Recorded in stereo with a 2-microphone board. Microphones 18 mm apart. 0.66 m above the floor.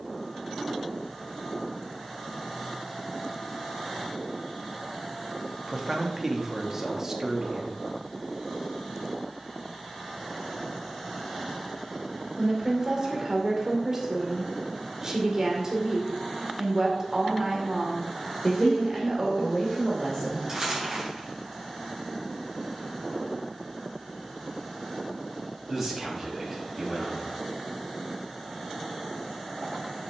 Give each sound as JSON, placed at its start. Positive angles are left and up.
{"t": 5.7, "sound": "a man speaking", "side_deg": -15, "distance_m": 1.0}
{"t": 12.4, "sound": "a woman speaking", "side_deg": -25, "distance_m": 2.0}
{"t": 18.4, "sound": "a man speaking", "side_deg": 30, "distance_m": 2.0}
{"t": 20.5, "sound": "crumpling", "side_deg": -20, "distance_m": 4.5}
{"t": 25.7, "sound": "a man speaking", "side_deg": 0, "distance_m": 4.0}